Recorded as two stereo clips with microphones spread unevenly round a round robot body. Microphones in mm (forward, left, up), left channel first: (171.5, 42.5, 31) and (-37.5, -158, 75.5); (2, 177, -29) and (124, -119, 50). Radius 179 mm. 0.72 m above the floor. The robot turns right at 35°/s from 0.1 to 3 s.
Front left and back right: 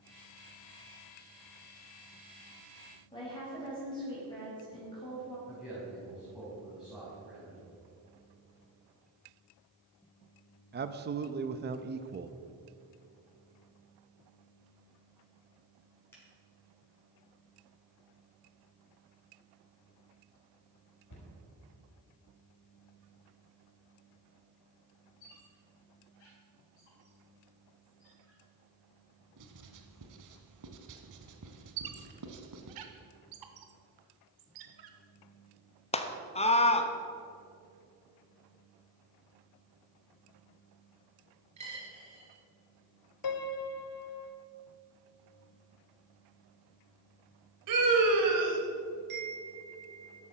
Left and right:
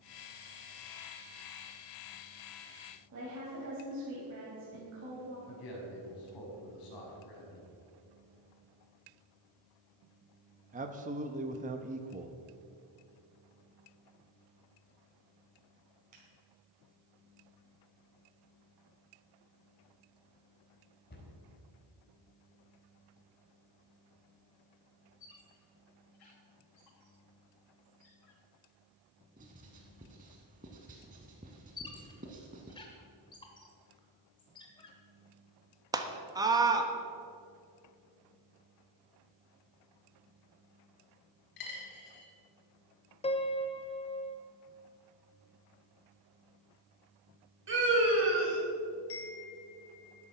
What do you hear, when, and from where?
3.1 s a woman speaking: 30° right, 5 m
5.5 s a man speaking: 135° left, 4.5 m
10.7 s a man speaking: 135° right, 0.8 m
16.1 s a finger snap: 40° right, 5.5 m
21.1 s a cupboard door: 55° left, 4.5 m
25.2 s a squeak: 95° left, 5.5 m
29.4 s writing: 130° right, 1.3 m
31.8 s a squeak: 170° right, 0.9 m
35.9 s a scream: 25° left, 1.2 m
41.6 s a dropped coin: 150° left, 2.5 m
43.2 s a piano: 35° left, 0.9 m
47.7 s a scream: 130° right, 3 m
49.1 s a chime: 160° left, 1.8 m